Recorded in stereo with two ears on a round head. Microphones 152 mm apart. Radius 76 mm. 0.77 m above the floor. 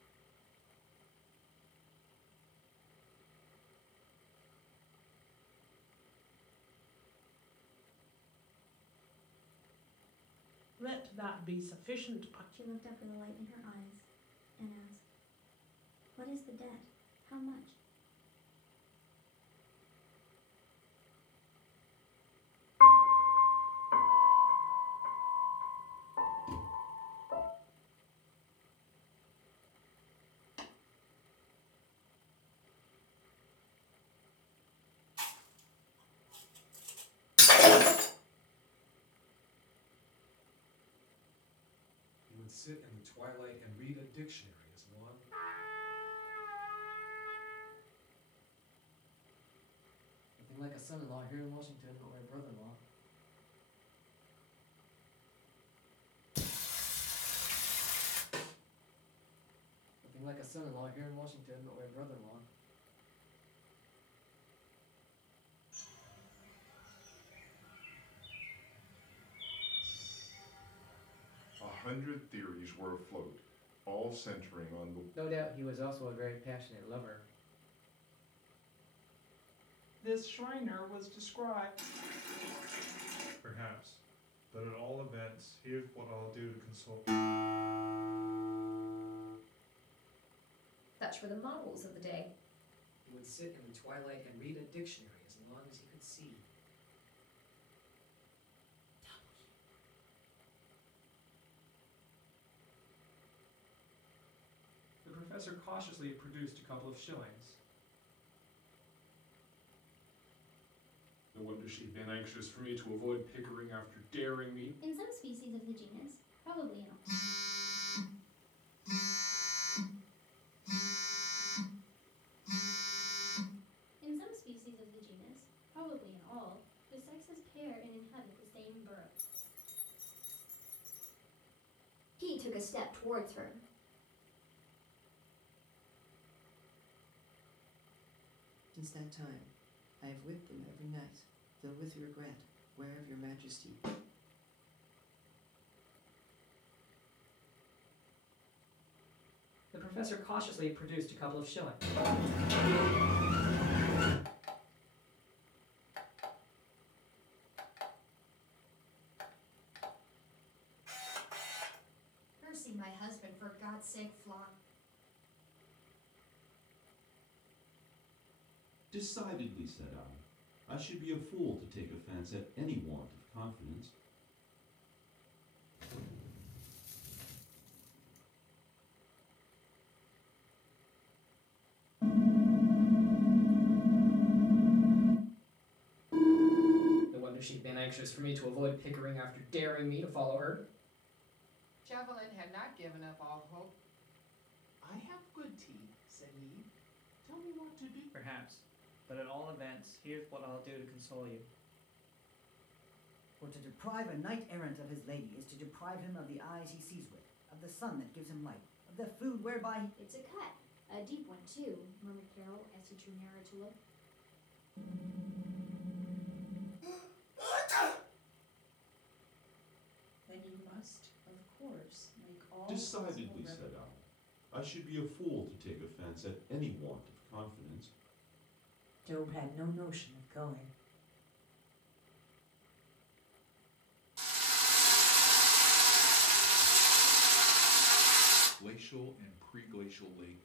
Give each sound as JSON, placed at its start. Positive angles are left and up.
{"t": 10.8, "sound": "a woman speaking", "side_deg": -5, "distance_m": 0.7}
{"t": 12.5, "sound": "a woman speaking", "side_deg": -10, "distance_m": 1.0}
{"t": 22.8, "sound": "a piano", "side_deg": 65, "distance_m": 0.6}
{"t": 26.5, "sound": "a thud", "side_deg": -5, "distance_m": 0.9}
{"t": 30.6, "sound": "tapping", "side_deg": 20, "distance_m": 1.8}
{"t": 35.2, "sound": "chewing", "side_deg": -30, "distance_m": 1.4}
{"t": 37.4, "sound": "breaking glass", "side_deg": 20, "distance_m": 1.0}
{"t": 42.3, "sound": "a man speaking", "side_deg": 20, "distance_m": 1.9}
{"t": 45.3, "sound": "a trumpet", "side_deg": 25, "distance_m": 1.8}
{"t": 50.4, "sound": "a man speaking", "side_deg": 25, "distance_m": 1.0}
{"t": 56.4, "sound": "singing", "side_deg": 40, "distance_m": 0.5}
{"t": 58.3, "sound": "a snare drum", "side_deg": 0, "distance_m": 1.2}
{"t": 60.0, "sound": "a man speaking", "side_deg": -45, "distance_m": 1.3}
{"t": 65.7, "sound": "a bird", "side_deg": 25, "distance_m": 2.0}
{"t": 71.6, "sound": "a man speaking", "side_deg": 15, "distance_m": 0.8}
{"t": 75.2, "sound": "a man speaking", "side_deg": 0, "distance_m": 1.1}
{"t": 80.0, "sound": "a woman speaking", "side_deg": 20, "distance_m": 2.0}
{"t": 81.8, "sound": "a running tap", "side_deg": -45, "distance_m": 1.8}
{"t": 83.4, "sound": "a man speaking", "side_deg": -30, "distance_m": 1.2}
{"t": 87.1, "sound": "a guitar", "side_deg": -40, "distance_m": 0.7}
{"t": 91.0, "sound": "a woman speaking", "side_deg": 65, "distance_m": 1.0}
{"t": 93.0, "sound": "a man speaking", "side_deg": 50, "distance_m": 1.4}
{"t": 99.0, "sound": "whispering", "side_deg": 0, "distance_m": 2.0}
{"t": 105.0, "sound": "a man speaking", "side_deg": -5, "distance_m": 1.1}
{"t": 111.3, "sound": "a man speaking", "side_deg": 30, "distance_m": 1.8}
{"t": 114.8, "sound": "a woman speaking", "side_deg": 25, "distance_m": 1.0}
{"t": 117.0, "sound": "a phone buzzing", "side_deg": 40, "distance_m": 1.8}
{"t": 124.0, "sound": "a woman speaking", "side_deg": -5, "distance_m": 1.9}
{"t": 129.2, "sound": "keys jangling", "side_deg": 50, "distance_m": 0.9}
{"t": 132.2, "sound": "a woman speaking", "side_deg": 15, "distance_m": 1.8}
{"t": 138.7, "sound": "a man speaking", "side_deg": -25, "distance_m": 0.5}
{"t": 143.8, "sound": "a snare drum", "side_deg": 20, "distance_m": 2.0}
{"t": 149.7, "sound": "a man speaking", "side_deg": 25, "distance_m": 0.8}
{"t": 151.8, "sound": "a sliding door", "side_deg": 50, "distance_m": 1.3}
{"t": 154.2, "sound": "an alarm clock", "side_deg": 55, "distance_m": 0.7}
{"t": 160.9, "sound": "a camera shutter", "side_deg": -20, "distance_m": 1.5}
{"t": 162.4, "sound": "a woman speaking", "side_deg": -15, "distance_m": 1.8}
{"t": 168.9, "sound": "a man speaking", "side_deg": -25, "distance_m": 1.2}
{"t": 175.7, "sound": "an explosion", "side_deg": 60, "distance_m": 0.5}
{"t": 182.0, "sound": "typing on a keyboard", "side_deg": 20, "distance_m": 1.0}
{"t": 187.1, "sound": "a man speaking", "side_deg": -20, "distance_m": 1.0}
{"t": 191.8, "sound": "a woman speaking", "side_deg": 5, "distance_m": 2.0}
{"t": 194.8, "sound": "a woman speaking", "side_deg": 20, "distance_m": 1.5}
{"t": 198.1, "sound": "a man speaking", "side_deg": -10, "distance_m": 0.5}
{"t": 203.4, "sound": "a man speaking", "side_deg": 10, "distance_m": 0.6}
{"t": 210.0, "sound": "a woman speaking", "side_deg": 5, "distance_m": 1.8}
{"t": 214.8, "sound": "typing on a keyboard", "side_deg": -40, "distance_m": 0.5}
{"t": 216.8, "sound": "a sneeze", "side_deg": 50, "distance_m": 1.4}
{"t": 220.3, "sound": "a woman speaking", "side_deg": 20, "distance_m": 1.0}
{"t": 222.7, "sound": "a man speaking", "side_deg": -5, "distance_m": 1.2}
{"t": 229.1, "sound": "a woman speaking", "side_deg": -15, "distance_m": 1.0}
{"t": 234.2, "sound": "a drill", "side_deg": -35, "distance_m": 0.5}
{"t": 238.6, "sound": "a man speaking", "side_deg": 40, "distance_m": 0.5}